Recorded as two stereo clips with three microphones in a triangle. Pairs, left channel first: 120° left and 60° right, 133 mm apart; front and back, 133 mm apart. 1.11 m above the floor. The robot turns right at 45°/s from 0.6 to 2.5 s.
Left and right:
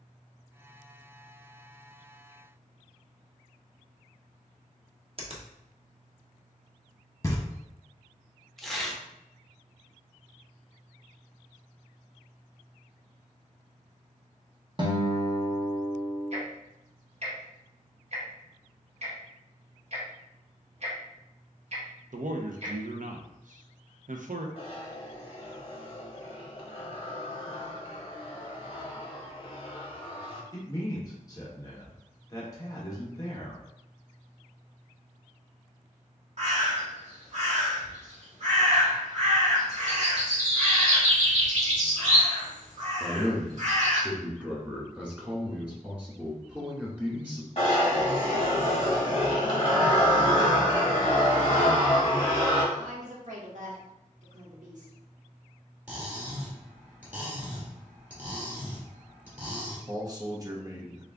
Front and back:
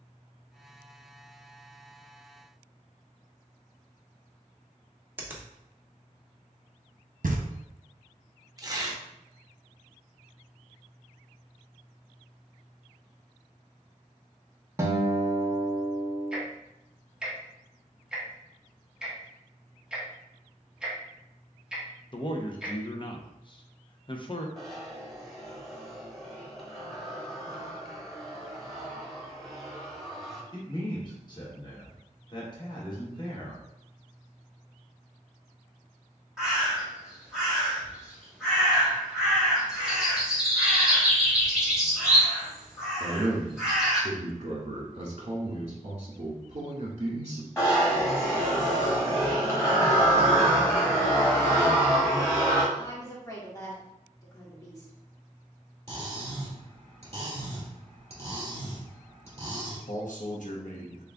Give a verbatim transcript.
The warriors blew their knives and flourished. It means, said Ned, that Tad isn't there. I am, said the driver as calmly as possible, pulling a theme song. I was afraid of that, declared the beast. All soldier maiden,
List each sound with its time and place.
5.2 s a finger snap: 105° right, 0.8 m
7.2 s knocking: 170° right, 0.7 m
8.6 s tearing paper: 155° right, 0.7 m
14.8 s a guitar: 110° right, 0.7 m
16.3 s ticking: 95° right, 1.1 m
22.1 s a man speaking: 55° right, 0.7 m
24.6 s a zipper: 90° left, 1.1 m
30.5 s a man speaking: 55° left, 1.1 m
36.4 s a bird: 95° right, 2 m
43.0 s a man speaking: 140° right, 1.6 m
47.6 s a zipper: 70° left, 1.9 m
52.8 s a woman speaking: 65° right, 1.4 m
55.9 s cutlery clinking: 135° right, 2 m
59.9 s a man speaking: straight ahead, 0.9 m